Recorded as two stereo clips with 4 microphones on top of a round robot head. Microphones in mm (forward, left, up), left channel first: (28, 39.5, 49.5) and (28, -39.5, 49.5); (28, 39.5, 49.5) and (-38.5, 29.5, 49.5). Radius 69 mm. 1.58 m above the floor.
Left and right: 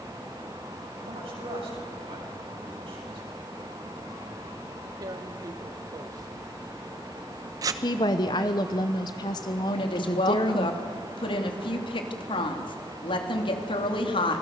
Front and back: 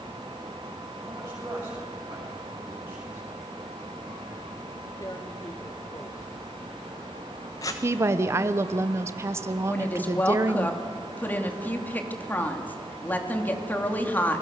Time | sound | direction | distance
1.0 | a man speaking | 105° right | 8.5 m
5.0 | tearing paper | 45° right | 1.1 m
7.8 | a woman speaking | 140° left | 0.9 m
9.7 | a woman speaking | 75° left | 3 m